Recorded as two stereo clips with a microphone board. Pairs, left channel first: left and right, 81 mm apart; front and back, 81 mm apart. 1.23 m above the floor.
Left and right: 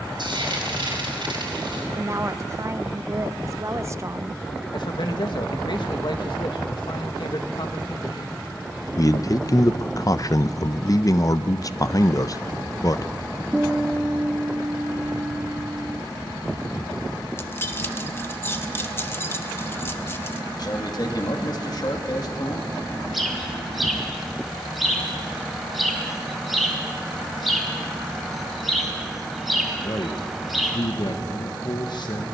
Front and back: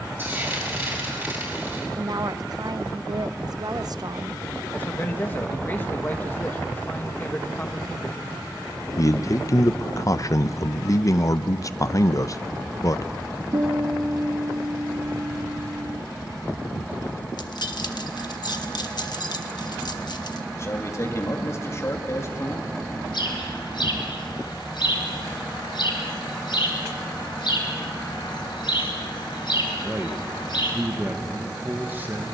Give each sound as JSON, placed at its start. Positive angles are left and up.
{"t": 0.2, "sound": "frying", "azimuth_deg": -115, "distance_m": 5.0}
{"t": 2.0, "sound": "a woman speaking", "azimuth_deg": -145, "distance_m": 0.7}
{"t": 4.7, "sound": "a man speaking", "azimuth_deg": 65, "distance_m": 1.7}
{"t": 9.0, "sound": "a man speaking", "azimuth_deg": 45, "distance_m": 0.5}
{"t": 13.5, "sound": "a guitar", "azimuth_deg": -165, "distance_m": 1.7}
{"t": 17.4, "sound": "keys jangling", "azimuth_deg": 25, "distance_m": 1.2}
{"t": 20.6, "sound": "a man speaking", "azimuth_deg": 55, "distance_m": 2.0}
{"t": 23.1, "sound": "a bird", "azimuth_deg": -5, "distance_m": 3.0}
{"t": 29.8, "sound": "a man speaking", "azimuth_deg": 115, "distance_m": 1.3}